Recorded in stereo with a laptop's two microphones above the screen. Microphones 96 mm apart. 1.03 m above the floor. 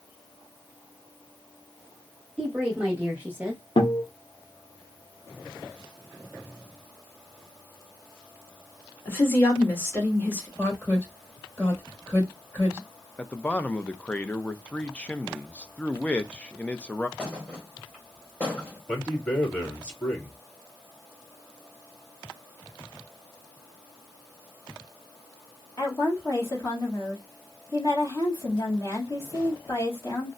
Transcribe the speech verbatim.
Be brave, my dear, she said. A physiognomist studying his... What could... God, could... could... At the bottom of the crater were three chimneys, through which, in its eruption... Plenty bare there in spring. At one place upon the road, we met a handsome young man who seemed by his down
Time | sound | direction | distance
2.4 | a woman speaking | 10° right (ahead or behind) | 1.1 m
3.8 | a guitar | 60° left (ahead or behind) | 0.8 m
9.1 | a woman speaking | 25° left (ahead or behind) | 2 m
10.6 | a woman speaking | 25° left (ahead or behind) | 2.5 m
13.2 | a man speaking | 15° left (ahead or behind) | 0.5 m
17.2 | a thud | 15° left (ahead or behind) | 1.9 m
18.9 | a man speaking | 15° left (ahead or behind) | 2 m
25.8 | a woman speaking | 40° left (ahead or behind) | 2.0 m